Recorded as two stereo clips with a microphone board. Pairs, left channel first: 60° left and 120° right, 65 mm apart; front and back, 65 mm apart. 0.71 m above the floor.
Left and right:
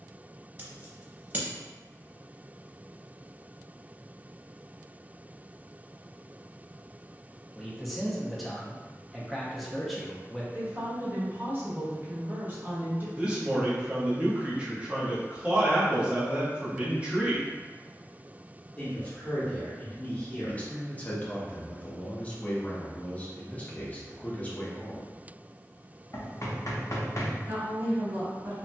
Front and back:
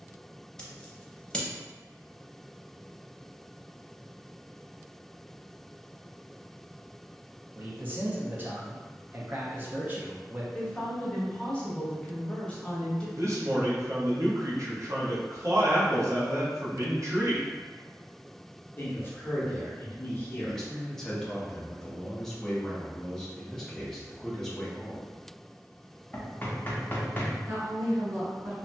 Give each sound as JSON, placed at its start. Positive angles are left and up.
{"t": 0.6, "sound": "scissors", "azimuth_deg": -75, "distance_m": 0.6}
{"t": 7.5, "sound": "a man speaking", "azimuth_deg": 145, "distance_m": 0.5}
{"t": 10.5, "sound": "a woman speaking", "azimuth_deg": -70, "distance_m": 0.9}
{"t": 13.2, "sound": "a man speaking", "azimuth_deg": 170, "distance_m": 0.8}
{"t": 18.8, "sound": "a man speaking", "azimuth_deg": 10, "distance_m": 0.9}
{"t": 20.5, "sound": "a man speaking", "azimuth_deg": 75, "distance_m": 0.6}
{"t": 26.1, "sound": "knocking", "azimuth_deg": 50, "distance_m": 0.5}
{"t": 27.5, "sound": "a woman speaking", "azimuth_deg": -175, "distance_m": 1.9}